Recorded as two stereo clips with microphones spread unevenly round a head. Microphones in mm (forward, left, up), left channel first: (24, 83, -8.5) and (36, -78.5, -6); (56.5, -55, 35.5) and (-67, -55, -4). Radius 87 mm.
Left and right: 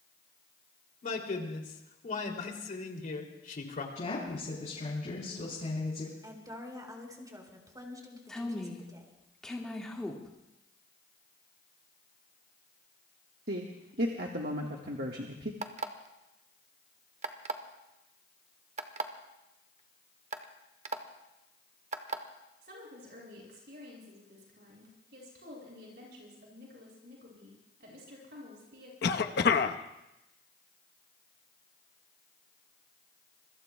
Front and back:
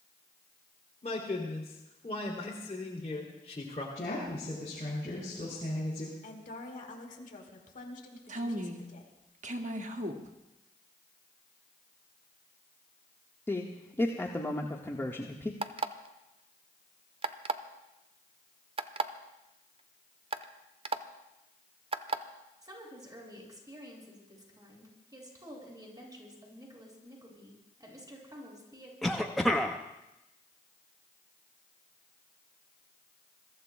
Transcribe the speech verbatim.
My goodness, why am I sitting here? She cried. Jackie, said the stranger, still standing as if. And Daria Alexandrovna plunged into the Tell me, of the day. Can I hope? See, if at the moment of conversion a people. Some of his early experiences of this kind he has told in the Adventures of Nicholas Nickleby at Mister Krummel's theater.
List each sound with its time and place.
1.0 s a man speaking: 55° left, 3 m
4.0 s a woman speaking: 55° left, 5.5 m
6.2 s a woman speaking: 20° right, 3.5 m
8.3 s a woman speaking: straight behind, 1.9 m
13.5 s a man speaking: 85° right, 1.4 m
15.6 s an alarm clock: 135° right, 0.9 m
22.6 s a woman speaking: 120° right, 7.5 m
29.0 s a cough: 100° left, 1.0 m